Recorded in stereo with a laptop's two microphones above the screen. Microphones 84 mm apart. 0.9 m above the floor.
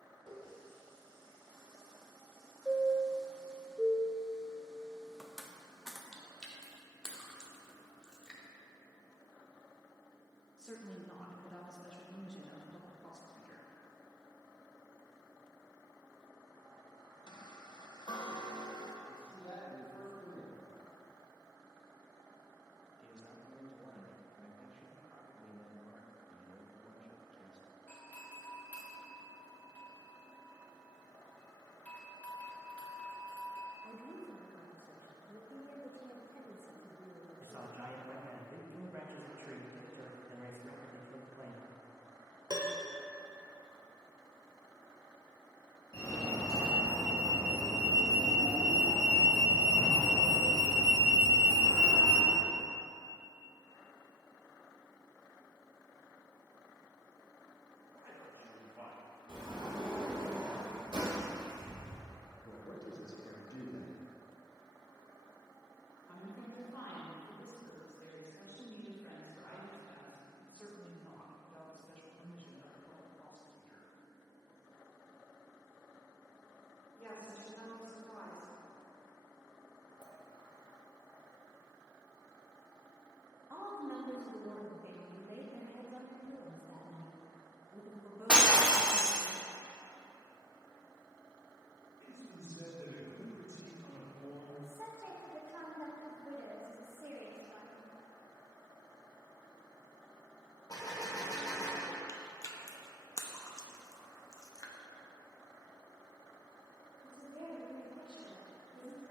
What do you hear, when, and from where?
0.3 s a running tap: 85° right, 1.5 m
2.6 s a chime: centre (ahead or behind), 0.6 m
6.1 s chewing: 10° left (ahead or behind), 0.7 m
10.6 s a woman speaking: 10° left (ahead or behind), 0.6 m
17.3 s a chime: 60° left (ahead or behind), 0.6 m
19.0 s a man speaking: 75° left (ahead or behind), 2.5 m
23.0 s a man speaking: 10° right (ahead or behind), 0.7 m
27.9 s a doorbell: 20° left (ahead or behind), 1.8 m
33.8 s a woman speaking: 30° right (ahead or behind), 0.7 m
37.4 s a man speaking: 30° right (ahead or behind), 0.9 m
42.5 s a piano: 55° right (ahead or behind), 1.0 m
45.9 s a fire alarm: 50° left (ahead or behind), 2 m
57.9 s a man speaking: 30° right (ahead or behind), 1.1 m
59.3 s a sliding door: 75° right (ahead or behind), 2 m
62.5 s a man speaking: 50° left (ahead or behind), 0.9 m
66.1 s a woman speaking: 20° left (ahead or behind), 2 m
70.5 s a woman speaking: 15° left (ahead or behind), 1.7 m
77.0 s a woman speaking: 15° left (ahead or behind), 1.7 m
80.0 s a clink: 60° left (ahead or behind), 0.7 m
83.5 s a woman speaking: 25° right (ahead or behind), 1.5 m
88.3 s breaking glass: 10° right (ahead or behind), 1.3 m
92.0 s a man speaking: 40° right (ahead or behind), 2 m
94.6 s a woman speaking: 30° right (ahead or behind), 1.6 m
100.7 s a gunshot: 45° left (ahead or behind), 1.3 m
102.1 s chewing: 40° left (ahead or behind), 0.7 m
107.0 s a woman speaking: 70° right (ahead or behind), 2 m